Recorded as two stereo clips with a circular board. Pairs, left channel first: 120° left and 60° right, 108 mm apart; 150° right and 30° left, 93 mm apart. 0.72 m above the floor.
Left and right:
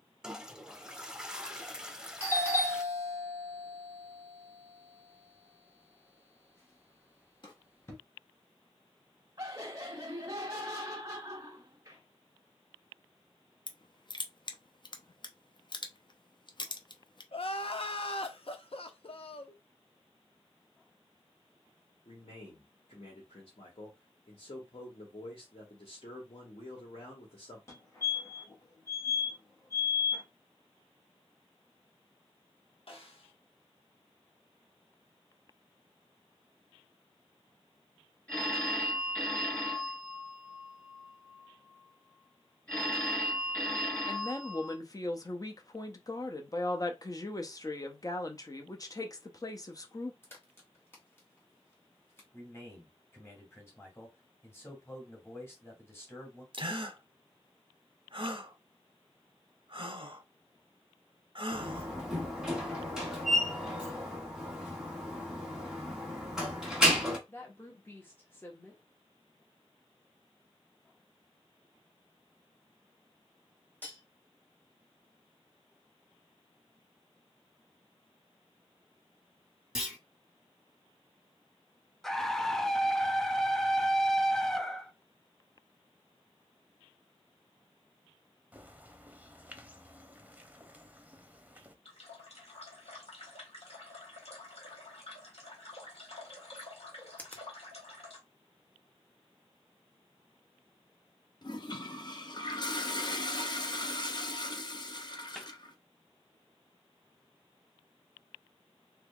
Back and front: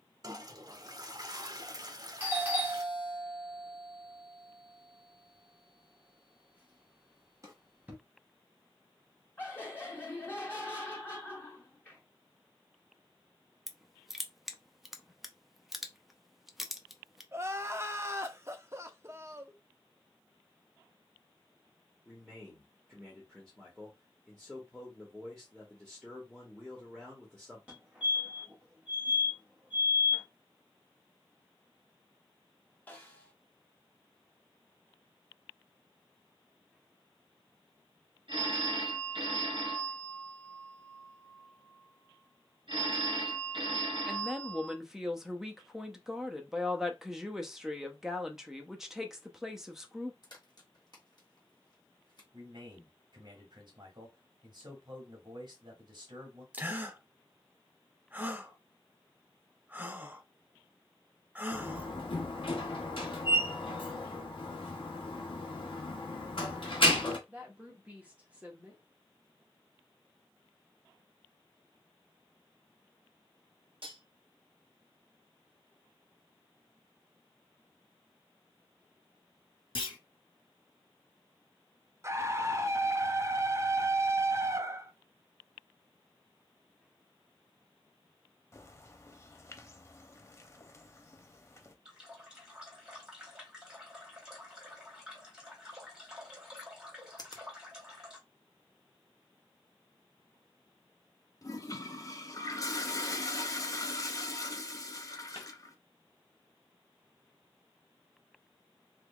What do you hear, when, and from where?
0.2 s a toilet flushing: 20° left, 0.6 m
2.2 s a doorbell: 80° left, 1.4 m
7.4 s a drawer: 85° left, 1.3 m
9.4 s laughter: 95° right, 0.7 m
13.7 s crushing: 115° left, 0.5 m
17.3 s crying: 90° left, 0.5 m
22.1 s a man speaking: 120° left, 1.4 m
27.7 s a fire alarm: 90° left, 1.7 m
32.9 s a snare drum: 140° left, 1.2 m
38.3 s a phone ringing: 45° left, 1.8 m
44.1 s a woman speaking: 110° left, 0.6 m
50.2 s a crack: 175° right, 1.7 m
52.3 s a man speaking: 55° left, 1.8 m
56.5 s a gasp: 40° right, 0.7 m
61.5 s a door slam: 145° right, 1.2 m
67.3 s a woman speaking: 80° left, 1.0 m
73.8 s cutlery clinking: 45° left, 1.1 m
79.8 s a clunk: 145° right, 1.5 m
82.0 s a scream: 35° left, 0.5 m
88.5 s a bird: 125° right, 0.6 m
91.8 s a running tap: 110° left, 1.7 m
97.2 s a finger snap: 170° right, 0.8 m
101.4 s a toilet flushing: 160° left, 0.6 m
105.3 s a cupboard door: 155° right, 0.9 m